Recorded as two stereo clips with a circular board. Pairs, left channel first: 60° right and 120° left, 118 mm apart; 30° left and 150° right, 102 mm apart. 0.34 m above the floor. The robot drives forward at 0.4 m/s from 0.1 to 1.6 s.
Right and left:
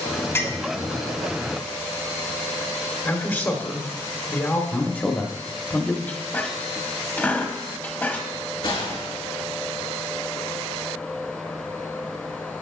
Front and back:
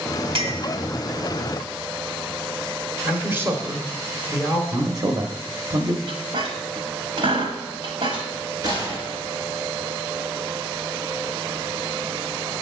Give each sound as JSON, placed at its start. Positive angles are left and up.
{"t": 0.3, "sound": "a clink", "azimuth_deg": -125, "distance_m": 1.1}
{"t": 3.0, "sound": "a man speaking", "azimuth_deg": -110, "distance_m": 1.3}
{"t": 4.7, "sound": "a man speaking", "azimuth_deg": -125, "distance_m": 1.0}
{"t": 6.1, "sound": "a squeak", "azimuth_deg": -130, "distance_m": 1.2}
{"t": 8.6, "sound": "a gunshot", "azimuth_deg": -105, "distance_m": 4.5}